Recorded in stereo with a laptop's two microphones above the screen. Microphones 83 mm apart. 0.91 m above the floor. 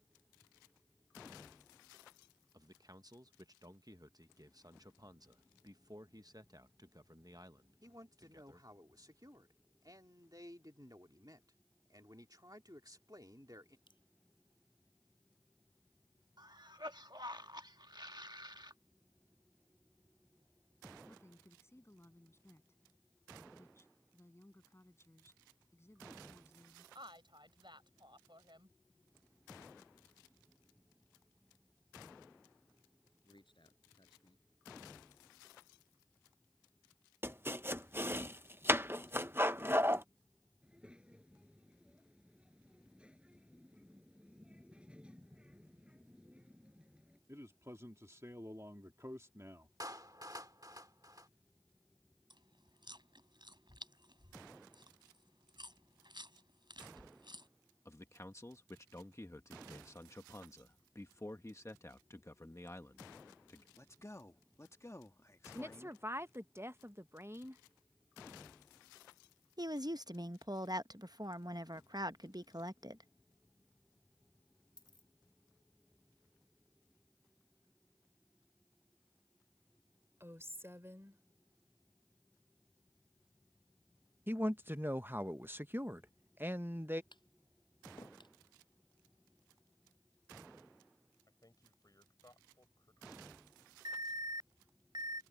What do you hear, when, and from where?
2.5 s a man speaking: 50° right (ahead or behind)
7.8 s a man speaking: 50° right (ahead or behind)
13.9 s dripping: 80° left
16.4 s a cough: 60° right (ahead or behind)
21.1 s a woman speaking: 30° left (ahead or behind)
26.9 s a woman speaking: 70° right (ahead or behind)
33.3 s a man speaking: 80° left
37.2 s chopping: 25° right (ahead or behind)
40.6 s a child speaking: 15° right (ahead or behind)
47.3 s a man speaking: 35° right (ahead or behind)
49.8 s a clap: 50° right (ahead or behind)
52.3 s chewing: 70° right (ahead or behind)
57.9 s a man speaking: 35° left (ahead or behind)
63.8 s a man speaking: 35° left (ahead or behind)
65.5 s a woman speaking: 30° right (ahead or behind)
69.6 s a woman speaking: 55° right (ahead or behind)
74.8 s a dropped coin: 65° left (ahead or behind)
80.2 s a woman speaking: 30° right (ahead or behind)
84.3 s a man speaking: 25° right (ahead or behind)
87.1 s tapping: 65° left (ahead or behind)
91.3 s a man speaking: 50° left (ahead or behind)
93.8 s an alarm: 55° right (ahead or behind)